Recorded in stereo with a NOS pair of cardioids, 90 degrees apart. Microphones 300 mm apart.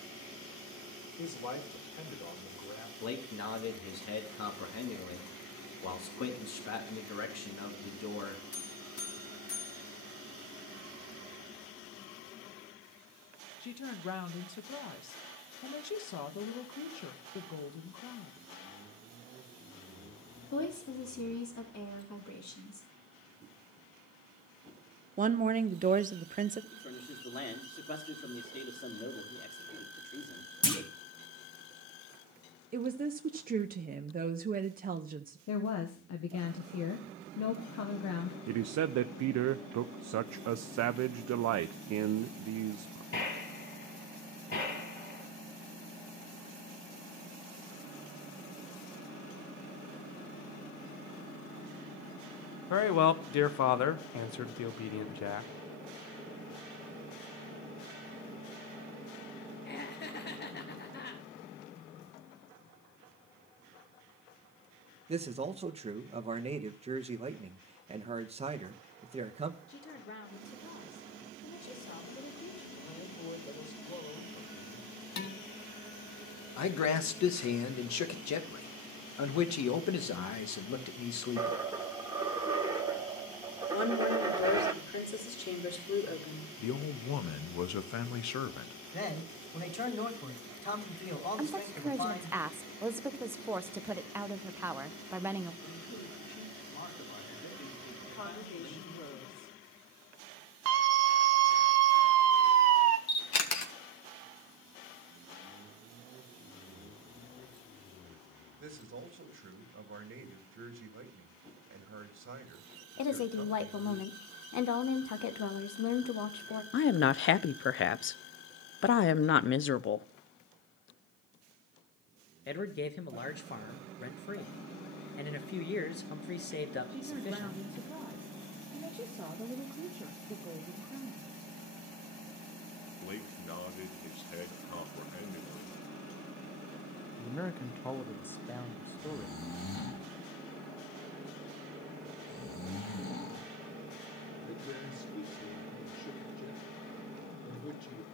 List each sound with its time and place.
1.2 s a man speaking: 70° left, 2.5 m
3.0 s a man speaking: 55° left, 2.5 m
8.5 s a buzzer: 50° left, 3 m
13.6 s a woman speaking: 65° left, 1.4 m
20.5 s a woman speaking: 55° left, 3.5 m
25.2 s a woman speaking: 30° right, 0.7 m
26.7 s a man speaking: 25° left, 3 m
30.6 s a clunk: 15° left, 2.5 m
32.7 s a woman speaking: 30° right, 0.8 m
35.5 s a woman speaking: 60° left, 1.3 m
38.5 s a man speaking: 65° right, 0.5 m
43.1 s a gunshot: 40° left, 5 m
52.7 s a man speaking: 65° left, 0.9 m
59.6 s laughter: 35° left, 1.1 m
65.1 s a man speaking: 20° right, 1.0 m
69.7 s a woman speaking: 40° left, 4 m
72.8 s a woman speaking: 20° left, 3 m
75.2 s dishes clattering: 65° left, 2.0 m
76.6 s a man speaking: 65° left, 1.6 m
81.4 s a dropped coin: 10° right, 2.5 m
83.7 s a woman speaking: 50° left, 4 m
86.6 s a man speaking: 65° left, 0.9 m
88.9 s a man speaking: 30° left, 4 m
91.4 s a woman speaking: 10° right, 0.8 m
95.6 s a man speaking: 35° left, 4.5 m
98.0 s a woman speaking: 60° left, 4 m
100.7 s a scream: 55° right, 0.7 m
103.1 s a camera shutter: 60° left, 2 m
108.6 s a man speaking: 45° right, 2.5 m
113.0 s a woman speaking: 65° left, 1.2 m
116.7 s a woman speaking: 45° left, 0.5 m
122.5 s a man speaking: 35° left, 1.6 m
126.9 s a woman speaking: 5° right, 2.0 m
133.0 s a man speaking: 35° left, 1.6 m
137.2 s a man speaking: 5° left, 0.7 m
139.0 s snoring: 35° left, 5 m
144.4 s a man speaking: 35° left, 4.5 m